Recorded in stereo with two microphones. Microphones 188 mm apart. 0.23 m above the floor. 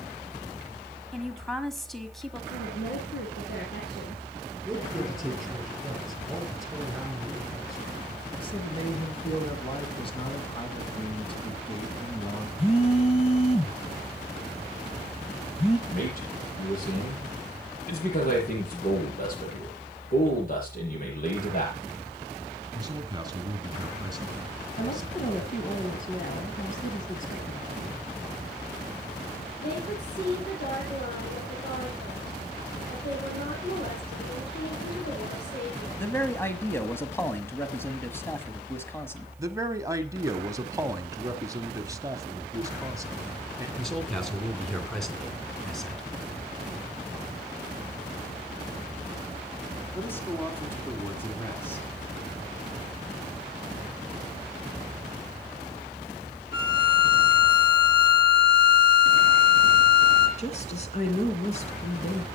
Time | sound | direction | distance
1.1 | a woman speaking | centre (ahead or behind) | 1.5 m
2.5 | a woman speaking | 65° left (ahead or behind) | 3 m
4.7 | a man speaking | 5° right (ahead or behind) | 5 m
8.4 | a man speaking | 30° left (ahead or behind) | 2.5 m
12.6 | a phone buzzing | 30° left (ahead or behind) | 1.1 m
15.9 | a man speaking | 50° left (ahead or behind) | 9 m
22.7 | a man speaking | 20° right (ahead or behind) | 2.5 m
24.8 | a woman speaking | 45° left (ahead or behind) | 1.9 m
29.6 | a woman speaking | 55° left (ahead or behind) | 7.5 m
36.0 | a man speaking | 10° left (ahead or behind) | 1.4 m
39.4 | a man speaking | 15° right (ahead or behind) | 1.1 m
43.8 | a man speaking | 5° left (ahead or behind) | 2.5 m
49.9 | a man speaking | 10° left (ahead or behind) | 2.5 m
56.5 | a violin | 60° left (ahead or behind) | 1.8 m
60.4 | a woman speaking | 35° left (ahead or behind) | 2 m